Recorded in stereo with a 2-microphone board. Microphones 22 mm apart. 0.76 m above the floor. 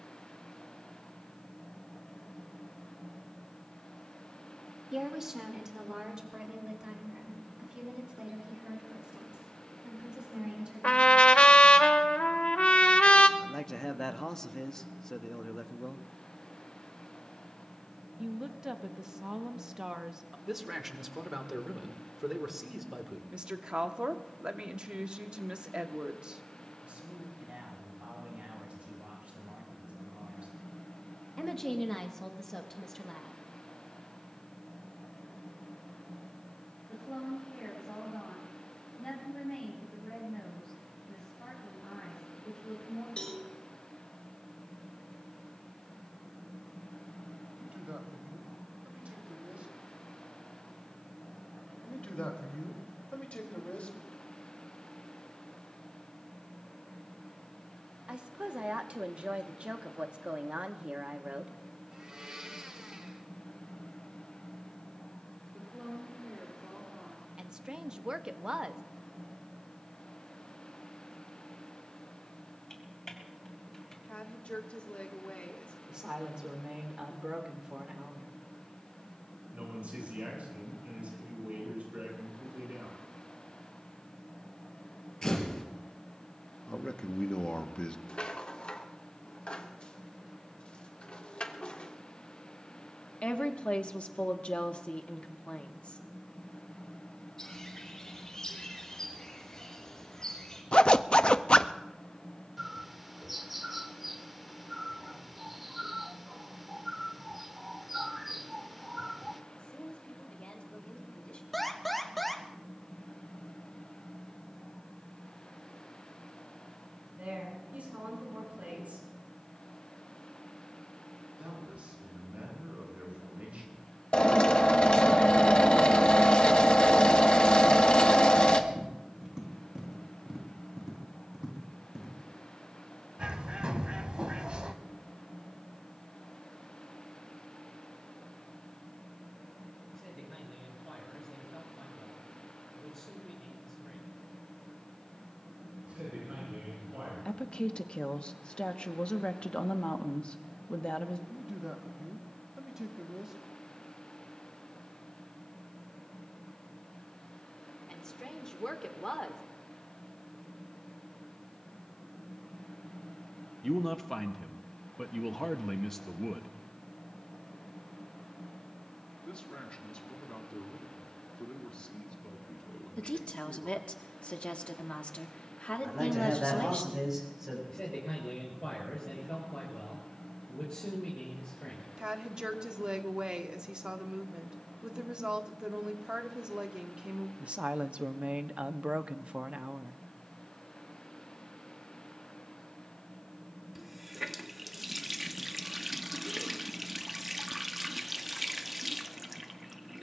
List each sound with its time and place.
4.9 s a woman speaking: 15° right (ahead or behind), 2 m; by 11.6 s 45° right (ahead or behind), 7.5 m
10.8 s a trumpet: 65° left (ahead or behind), 0.8 m
13.4 s a man speaking: 25° left (ahead or behind), 0.8 m
18.2 s a woman speaking: 25° right (ahead or behind), 0.9 m
20.5 s a man speaking: 10° right (ahead or behind), 1.8 m
23.3 s a woman speaking: 40° right (ahead or behind), 1.1 m
26.8 s a man speaking: 75° right (ahead or behind), 6 m
31.4 s a woman speaking: 20° left (ahead or behind), 1.1 m
36.9 s a woman speaking: 45° left (ahead or behind), 4.5 m
43.2 s a cowbell: 45° left (ahead or behind), 7 m
47.5 s a man speaking: 75° right (ahead or behind), 3.5 m
51.8 s a man speaking: 70° left (ahead or behind), 3 m
58.1 s a woman speaking: 55° right (ahead or behind), 1.2 m
61.9 s a blender: 40° right (ahead or behind), 2 m
65.5 s a woman speaking: 30° right (ahead or behind), 3 m
67.4 s a woman speaking: 35° right (ahead or behind), 0.7 m
72.7 s typing on a keyboard: 30° left (ahead or behind), 2.5 m
74.0 s a woman speaking: 65° left (ahead or behind), 1.7 m
75.9 s a woman speaking: 35° right (ahead or behind), 3 m
79.5 s a man speaking: 85° right, 8.5 m
85.2 s a camera shutter: 40° left (ahead or behind), 3 m
86.7 s a man speaking: 45° left (ahead or behind), 1.0 m
88.1 s a rattle: 55° left (ahead or behind), 1.4 m
93.2 s a woman speaking: 60° left (ahead or behind), 1.3 m
97.4 s a bird: 20° left (ahead or behind), 7 m
100.7 s a zipper: 45° left (ahead or behind), 0.5 m
102.6 s a bird: 5° right (ahead or behind), 0.8 m
109.5 s a woman speaking: 60° left (ahead or behind), 3.5 m
111.5 s an alarm: centre (ahead or behind), 1.4 m
117.1 s a woman speaking: 85° right, 9.5 m
121.4 s a man speaking: 75° right (ahead or behind), 7.5 m
124.1 s a drill: 50° left (ahead or behind), 1.2 m
128.7 s tapping: 35° right (ahead or behind), 4 m
133.2 s a bird: 40° right (ahead or behind), 1.0 m
139.9 s a man speaking: 10° left (ahead or behind), 5 m
145.8 s a man speaking: 80° right, 8.5 m
147.2 s a woman speaking: 50° left (ahead or behind), 1.1 m
151.3 s a man speaking: 35° right (ahead or behind), 1.1 m
157.9 s a woman speaking: 35° left (ahead or behind), 1.8 m
163.6 s a man speaking: 15° left (ahead or behind), 0.7 m
169.2 s a man speaking: 50° left (ahead or behind), 2 m
173.0 s a woman speaking: 60° left (ahead or behind), 1.4 m
175.8 s a man speaking: 15° right (ahead or behind), 6 m
177.7 s a man speaking: 45° left (ahead or behind), 4.5 m
182.0 s a woman speaking: 45° right (ahead or behind), 1.2 m
187.4 s a woman speaking: 60° right (ahead or behind), 0.7 m
193.8 s a running tap: 15° right (ahead or behind), 0.8 m